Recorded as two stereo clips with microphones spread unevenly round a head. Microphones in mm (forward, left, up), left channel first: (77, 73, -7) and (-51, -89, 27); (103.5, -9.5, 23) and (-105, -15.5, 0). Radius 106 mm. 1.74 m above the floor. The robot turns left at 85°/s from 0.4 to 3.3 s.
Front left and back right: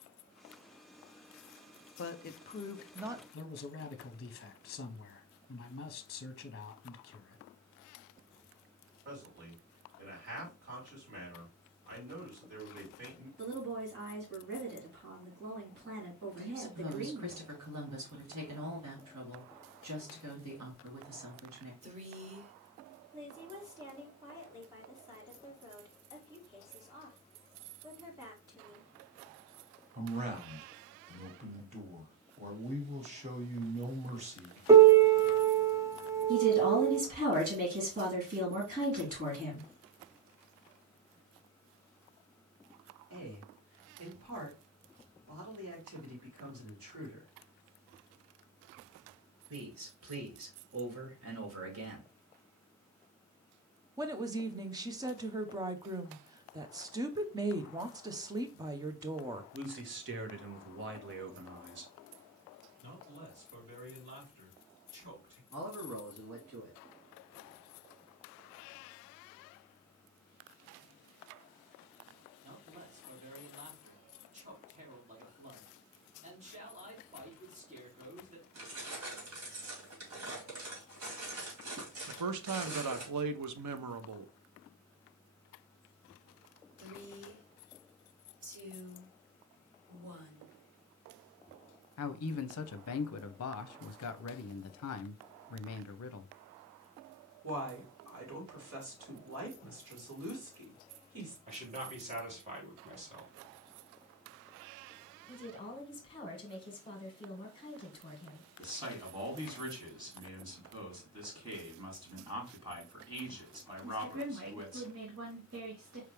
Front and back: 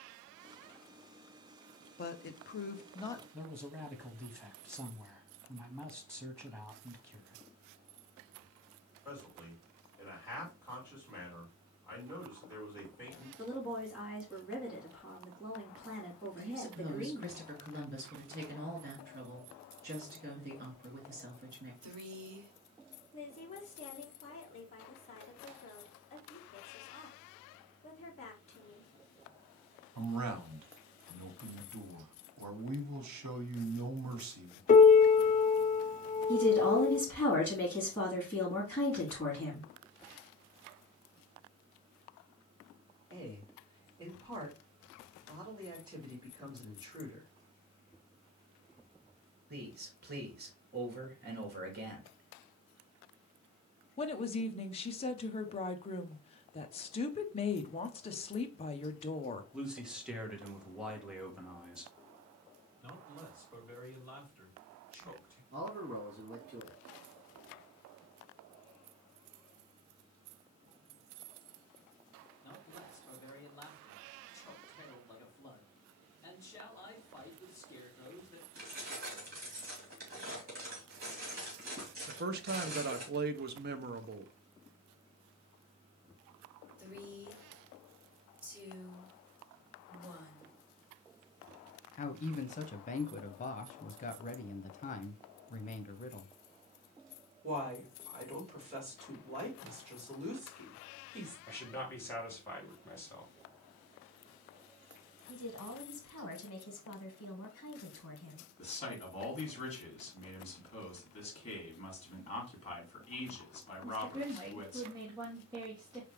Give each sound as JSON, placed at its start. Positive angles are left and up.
{"t": 2.0, "sound": "a woman speaking", "azimuth_deg": 30, "distance_m": 0.5}
{"t": 3.3, "sound": "a man speaking", "azimuth_deg": 100, "distance_m": 0.6}
{"t": 9.1, "sound": "a man speaking", "azimuth_deg": -95, "distance_m": 4.0}
{"t": 13.4, "sound": "a woman speaking", "azimuth_deg": -90, "distance_m": 2.5}
{"t": 16.4, "sound": "a woman speaking", "azimuth_deg": -130, "distance_m": 3.0}
{"t": 21.8, "sound": "a woman speaking", "azimuth_deg": 175, "distance_m": 0.9}
{"t": 23.1, "sound": "a woman speaking", "azimuth_deg": -55, "distance_m": 1.9}
{"t": 29.9, "sound": "a man speaking", "azimuth_deg": 175, "distance_m": 1.1}
{"t": 34.7, "sound": "a piano", "azimuth_deg": -55, "distance_m": 0.5}
{"t": 36.3, "sound": "a woman speaking", "azimuth_deg": -80, "distance_m": 3.5}
{"t": 43.1, "sound": "a man speaking", "azimuth_deg": -110, "distance_m": 3.0}
{"t": 49.5, "sound": "a man speaking", "azimuth_deg": -135, "distance_m": 1.8}
{"t": 54.0, "sound": "a woman speaking", "azimuth_deg": -60, "distance_m": 0.7}
{"t": 59.5, "sound": "a man speaking", "azimuth_deg": -90, "distance_m": 1.2}
{"t": 62.8, "sound": "a man speaking", "azimuth_deg": -95, "distance_m": 4.0}
{"t": 65.5, "sound": "a man speaking", "azimuth_deg": -135, "distance_m": 2.5}
{"t": 72.4, "sound": "a man speaking", "azimuth_deg": -75, "distance_m": 2.5}
{"t": 78.5, "sound": "keys jangling", "azimuth_deg": -130, "distance_m": 2.5}
{"t": 82.1, "sound": "a man speaking", "azimuth_deg": -135, "distance_m": 0.6}
{"t": 86.8, "sound": "a woman speaking", "azimuth_deg": -95, "distance_m": 4.0}
{"t": 92.0, "sound": "a man speaking", "azimuth_deg": 45, "distance_m": 0.6}
{"t": 97.4, "sound": "a woman speaking", "azimuth_deg": -120, "distance_m": 2.5}
{"t": 101.5, "sound": "a man speaking", "azimuth_deg": -75, "distance_m": 1.6}
{"t": 105.3, "sound": "a woman speaking", "azimuth_deg": -15, "distance_m": 1.8}
{"t": 108.6, "sound": "a man speaking", "azimuth_deg": -60, "distance_m": 2.5}
{"t": 113.8, "sound": "a woman speaking", "azimuth_deg": -105, "distance_m": 1.4}